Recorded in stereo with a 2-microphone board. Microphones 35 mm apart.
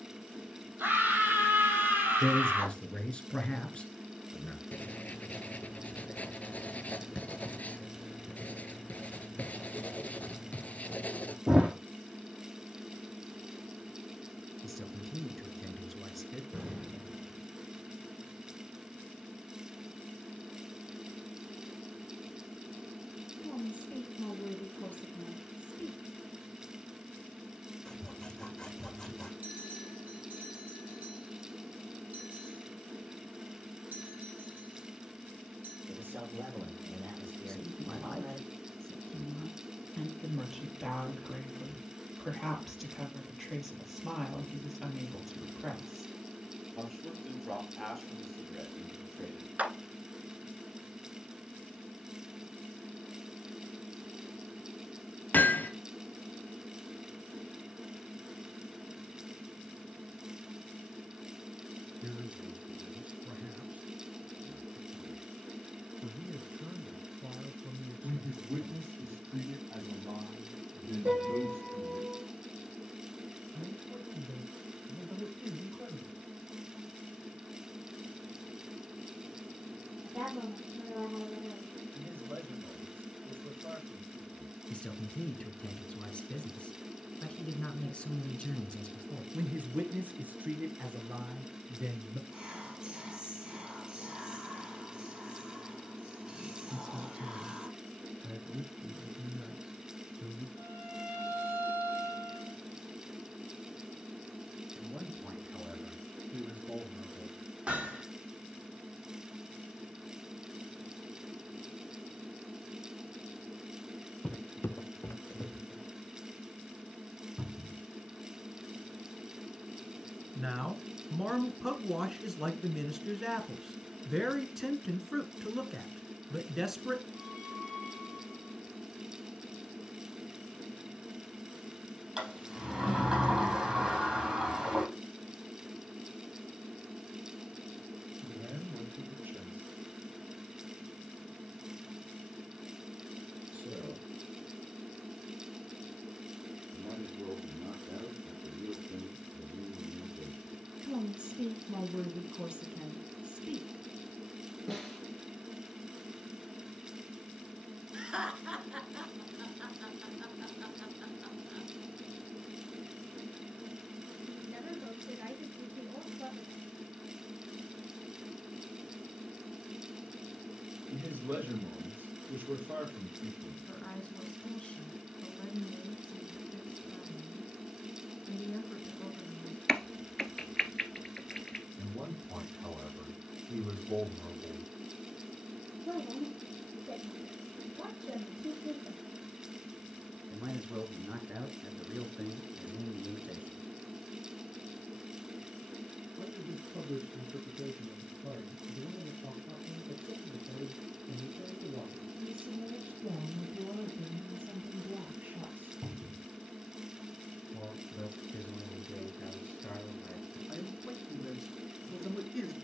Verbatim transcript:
Theirs was the race, perhaps, but not. He still continued to attend to his wife's fit. Come, speak, my worthy Corsican. Speak. It was self-leveling in an atmosphere. My eyelid, said Quinoa, and the merchant bowed gravely, perhaps to cover the trace of a smile he was unable to repress. Von Schlichten dropped ash from his cigarette into the tray. Theirs was the race, perhaps. The weird conduct far from the when his witness is treated as a lie, then goes to waste. Unfortunately, although it is incredible. His ledger notes, which were far from frequent. He still continued to attend to his wife's business, but he did not make so many journeys as before. When his witness is treated as a lie, then no. It's not terrible. I have lived through every night. Though. At one point, however, he was vulnerable. Now, Marl Pugwash is like the minister's apples, very tempting fruit to look at, but desperate. The man went to the chest. So, you might as well be knocked out at the real thing as in the imitation. Come, speak, my worthy Corsican, speak. He had never boasted either beauty or cleverness. In his leisure moments, which were far from frequent, her eyes were still shut, the leaden weight seemed fixed ermine, and the effort to open them was... At one point, however, he was vulnerable. Well then, said Marguerite, watch him and keep paper. They might as well be knocked out at the real thing as in the imitation. Under this published interpretation of his pardon, Dorian Aucockland accepted the pardon and returned to Washington. He smirched down a door opened and something black shot. While thus chiseling the gatehouse, startled by a... I am quite convinced, although it is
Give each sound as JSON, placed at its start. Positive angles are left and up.
{"t": 0.8, "sound": "a scream", "side_deg": -70, "distance_m": 4.5}
{"t": 2.2, "sound": "a man speaking", "side_deg": 30, "distance_m": 1.6}
{"t": 4.7, "sound": "writing", "side_deg": 45, "distance_m": 0.7}
{"t": 11.5, "sound": "a thud", "side_deg": -30, "distance_m": 1.4}
{"t": 14.6, "sound": "a man speaking", "side_deg": 0, "distance_m": 1.5}
{"t": 16.5, "sound": "an explosion", "side_deg": -25, "distance_m": 2.0}
{"t": 23.4, "sound": "a woman speaking", "side_deg": 55, "distance_m": 2.0}
{"t": 27.9, "sound": "sawing", "side_deg": 25, "distance_m": 2.5}
{"t": 29.4, "sound": "a bell", "side_deg": -55, "distance_m": 5.0}
{"t": 35.9, "sound": "a man speaking", "side_deg": -60, "distance_m": 4.5}
{"t": 37.5, "sound": "a woman speaking", "side_deg": 20, "distance_m": 1.5}
{"t": 40.2, "sound": "a woman speaking", "side_deg": -5, "distance_m": 3.0}
{"t": 46.8, "sound": "a man speaking", "side_deg": 0, "distance_m": 3.0}
{"t": 49.6, "sound": "a clap", "side_deg": -40, "distance_m": 1.0}
{"t": 55.3, "sound": "hammering", "side_deg": 50, "distance_m": 0.9}
{"t": 62.0, "sound": "a man speaking", "side_deg": -40, "distance_m": 1.5}
{"t": 68.0, "sound": "a man speaking", "side_deg": -65, "distance_m": 4.5}
{"t": 71.0, "sound": "a piano", "side_deg": -60, "distance_m": 6.0}
{"t": 73.5, "sound": "a man speaking", "side_deg": -35, "distance_m": 6.0}
{"t": 80.0, "sound": "a woman speaking", "side_deg": -30, "distance_m": 4.0}
{"t": 81.9, "sound": "a man speaking", "side_deg": -75, "distance_m": 5.0}
{"t": 84.7, "sound": "a man speaking", "side_deg": 30, "distance_m": 1.4}
{"t": 89.3, "sound": "a man speaking", "side_deg": -50, "distance_m": 1.6}
{"t": 92.3, "sound": "whispering", "side_deg": -25, "distance_m": 3.0}
{"t": 96.7, "sound": "a man speaking", "side_deg": -15, "distance_m": 1.3}
{"t": 100.6, "sound": "a violin", "side_deg": -70, "distance_m": 4.5}
{"t": 104.7, "sound": "a man speaking", "side_deg": -35, "distance_m": 1.9}
{"t": 107.7, "sound": "hammering", "side_deg": -35, "distance_m": 5.0}
{"t": 114.2, "sound": "footsteps", "side_deg": 25, "distance_m": 0.7}
{"t": 117.4, "sound": "a cupboard door", "side_deg": -20, "distance_m": 0.8}
{"t": 120.3, "sound": "a man speaking", "side_deg": -10, "distance_m": 1.2}
{"t": 127.1, "sound": "a squeak", "side_deg": -65, "distance_m": 5.5}
{"t": 132.2, "sound": "a sliding door", "side_deg": -20, "distance_m": 4.5}
{"t": 138.2, "sound": "a man speaking", "side_deg": -65, "distance_m": 2.5}
{"t": 143.5, "sound": "a man speaking", "side_deg": -45, "distance_m": 4.0}
{"t": 146.7, "sound": "a man speaking", "side_deg": -60, "distance_m": 2.5}
{"t": 150.8, "sound": "a woman speaking", "side_deg": -30, "distance_m": 1.7}
{"t": 154.7, "sound": "a snare drum", "side_deg": 5, "distance_m": 2.5}
{"t": 157.9, "sound": "laughter", "side_deg": -25, "distance_m": 1.5}
{"t": 164.3, "sound": "a woman speaking", "side_deg": -60, "distance_m": 2.5}
{"t": 170.9, "sound": "a man speaking", "side_deg": -55, "distance_m": 3.5}
{"t": 173.7, "sound": "a woman speaking", "side_deg": 35, "distance_m": 1.3}
{"t": 179.7, "sound": "a crack", "side_deg": 15, "distance_m": 0.7}
{"t": 181.8, "sound": "a man speaking", "side_deg": -55, "distance_m": 4.5}
{"t": 185.8, "sound": "a woman speaking", "side_deg": -20, "distance_m": 4.0}
{"t": 190.3, "sound": "a man speaking", "side_deg": -40, "distance_m": 1.3}
{"t": 196.2, "sound": "a man speaking", "side_deg": -50, "distance_m": 1.8}
{"t": 202.2, "sound": "a woman speaking", "side_deg": -55, "distance_m": 2.5}
{"t": 205.8, "sound": "a cupboard door", "side_deg": -80, "distance_m": 3.0}
{"t": 207.5, "sound": "a man speaking", "side_deg": 50, "distance_m": 1.6}
{"t": 210.5, "sound": "a man speaking", "side_deg": 0, "distance_m": 2.0}